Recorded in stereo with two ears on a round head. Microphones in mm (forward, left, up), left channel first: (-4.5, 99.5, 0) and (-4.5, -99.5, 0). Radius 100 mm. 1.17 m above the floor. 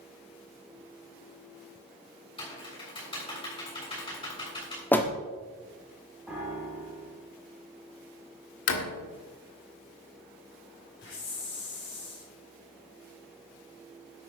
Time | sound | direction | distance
2.4 | typing on a keyboard | 25° left (ahead or behind) | 6.5 m
4.9 | a door slam | 10° left (ahead or behind) | 1.4 m
6.3 | a piano | centre (ahead or behind) | 4 m
8.7 | a door slam | 60° left (ahead or behind) | 1.8 m
11.0 | a hiss | 50° left (ahead or behind) | 4.5 m